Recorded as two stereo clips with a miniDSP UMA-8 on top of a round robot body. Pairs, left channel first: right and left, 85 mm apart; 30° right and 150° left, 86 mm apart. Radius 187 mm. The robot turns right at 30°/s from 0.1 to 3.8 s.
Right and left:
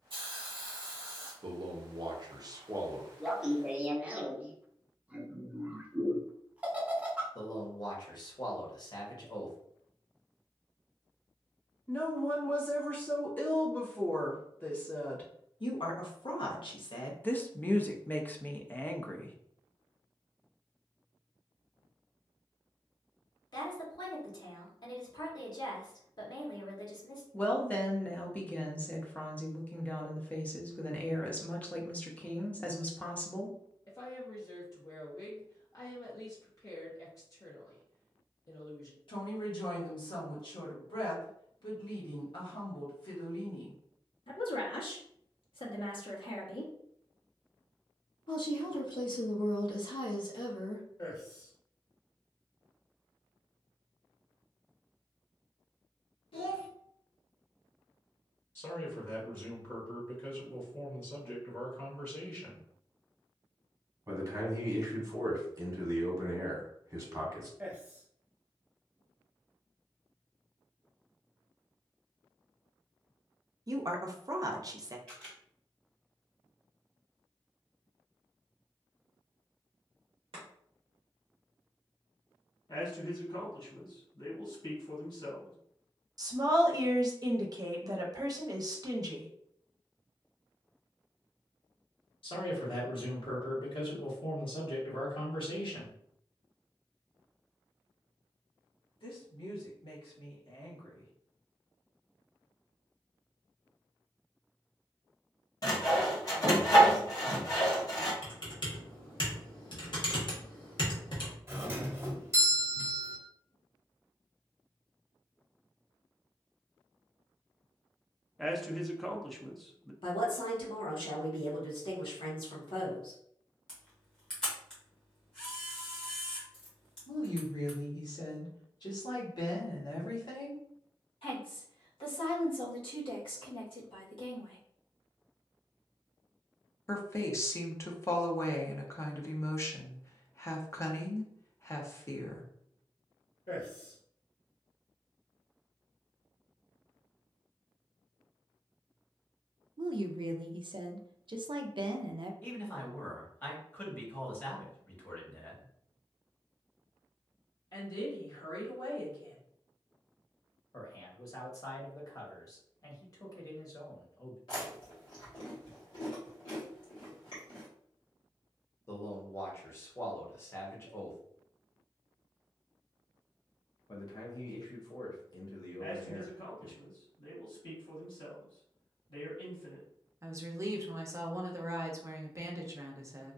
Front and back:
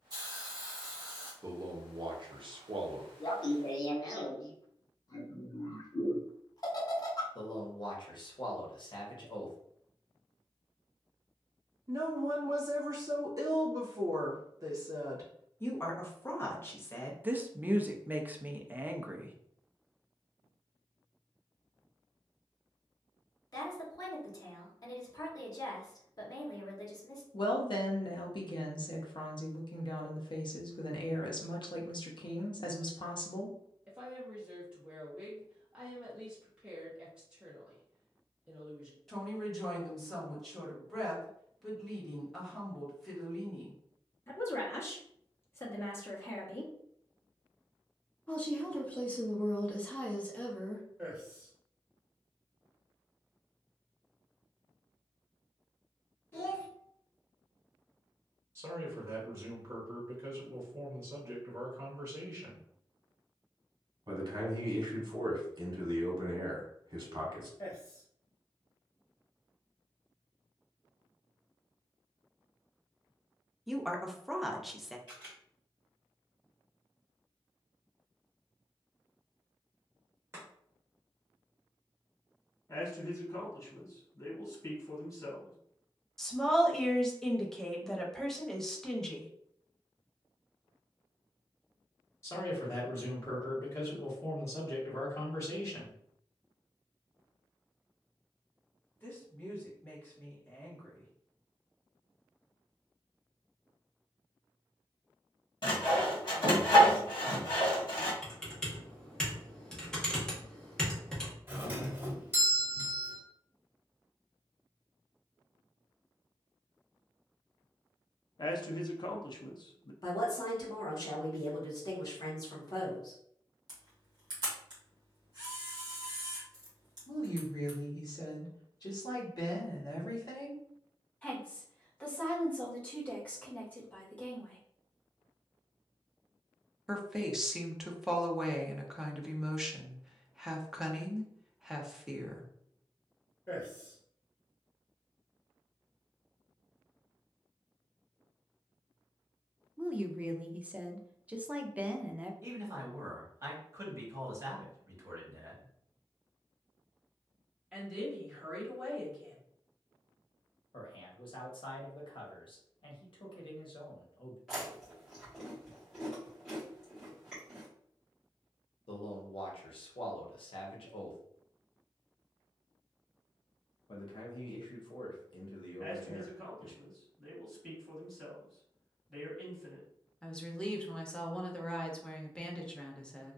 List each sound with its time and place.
0.1 s a hiss: 110° left, 1.0 m; by 1.3 s 145° left, 1.0 m
1.4 s a man speaking: 100° left, 0.7 m; by 3.1 s 150° left, 0.7 m
3.2 s laughter: straight ahead, 0.6 m; by 7.2 s 15° left, 0.6 m
7.3 s a man speaking: 55° right, 1.1 m
11.9 s a woman speaking: 160° right, 0.9 m
15.6 s a woman speaking: 90° right, 0.9 m
17.2 s a woman speaking: 150° right, 0.6 m
23.5 s a woman speaking: 65° right, 1.1 m
27.3 s a woman speaking: 20° right, 0.8 m
33.9 s a woman speaking: 135° right, 0.8 m
39.1 s a woman speaking: 120° right, 1.3 m
44.3 s a woman speaking: 90° right, 1.1 m
48.3 s a woman speaking: 100° right, 1.0 m
51.0 s a man speaking: 135° right, 1.4 m
56.3 s a child speaking: 95° right, 1.1 m
58.5 s a man speaking: 150° right, 1.1 m
64.1 s a man speaking: 130° left, 1.3 m
67.6 s a man speaking: 20° left, 1.1 m
73.7 s a woman speaking: 60° left, 0.7 m
75.1 s a camera shutter: 170° right, 0.9 m
80.3 s chopping: 90° left, 0.6 m
82.7 s a man speaking: 80° right, 1.7 m
86.2 s a woman speaking: 55° left, 0.8 m
92.2 s a man speaking: 85° right, 1.3 m
99.0 s a woman speaking: 100° right, 1.2 m
105.6 s sawing: 50° right, 1.2 m
108.2 s typing on a keyboard: 110° right, 1.2 m
111.5 s a doorbell: 115° left, 1.2 m
118.4 s a man speaking: straight ahead, 0.6 m
120.0 s a woman speaking: 75° right, 1.1 m
123.7 s a camera shutter: 170° right, 0.8 m
127.1 s a woman speaking: 65° right, 1.4 m
131.2 s a woman speaking: 105° right, 1.2 m
136.9 s a woman speaking: 125° right, 0.8 m
143.5 s a man speaking: 85° right, 1.3 m
149.8 s a woman speaking: 75° left, 0.5 m
152.4 s a man speaking: 155° right, 1.2 m
157.7 s a woman speaking: 125° right, 1.4 m
160.7 s a man speaking: 45° right, 1.0 m
164.5 s chewing: 125° right, 1.1 m
168.9 s a man speaking: 30° right, 0.8 m
173.9 s a man speaking: 50° right, 0.6 m
175.8 s a man speaking: 115° right, 1.4 m
180.2 s a woman speaking: 45° left, 0.8 m